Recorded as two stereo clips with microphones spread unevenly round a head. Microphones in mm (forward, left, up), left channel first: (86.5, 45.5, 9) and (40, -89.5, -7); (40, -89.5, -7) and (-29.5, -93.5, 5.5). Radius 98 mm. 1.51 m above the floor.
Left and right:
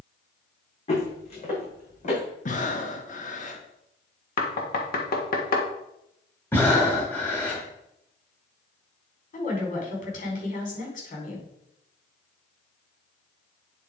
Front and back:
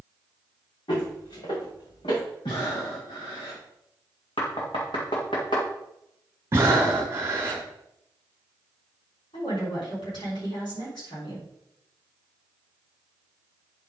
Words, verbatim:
I wonder what he'll pretend he has next from you.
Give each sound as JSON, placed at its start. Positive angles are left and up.
{"t": 0.9, "sound": "footsteps", "azimuth_deg": 30, "distance_m": 5.0}
{"t": 2.5, "sound": "breathing", "azimuth_deg": 40, "distance_m": 1.8}
{"t": 4.4, "sound": "knocking", "azimuth_deg": 55, "distance_m": 1.7}
{"t": 6.5, "sound": "breathing", "azimuth_deg": 140, "distance_m": 1.6}
{"t": 9.3, "sound": "a woman speaking", "azimuth_deg": 40, "distance_m": 4.5}